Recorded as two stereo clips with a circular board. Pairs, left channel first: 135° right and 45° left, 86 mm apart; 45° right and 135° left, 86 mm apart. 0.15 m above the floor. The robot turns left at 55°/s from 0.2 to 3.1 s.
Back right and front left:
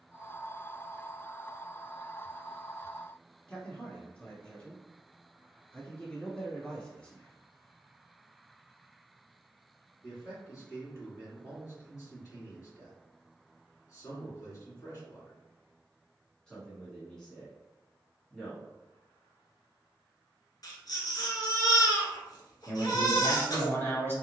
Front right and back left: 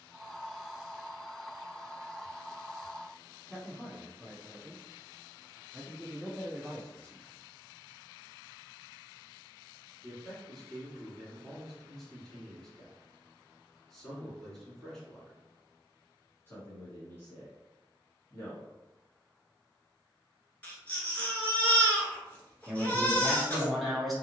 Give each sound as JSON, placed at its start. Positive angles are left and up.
{"t": 3.5, "sound": "a man speaking", "azimuth_deg": -85, "distance_m": 1.1}
{"t": 10.0, "sound": "a man speaking", "azimuth_deg": -130, "distance_m": 1.9}
{"t": 16.5, "sound": "a man speaking", "azimuth_deg": -60, "distance_m": 1.5}
{"t": 20.6, "sound": "a baby crying", "azimuth_deg": -115, "distance_m": 1.3}
{"t": 22.7, "sound": "a man speaking", "azimuth_deg": -135, "distance_m": 1.2}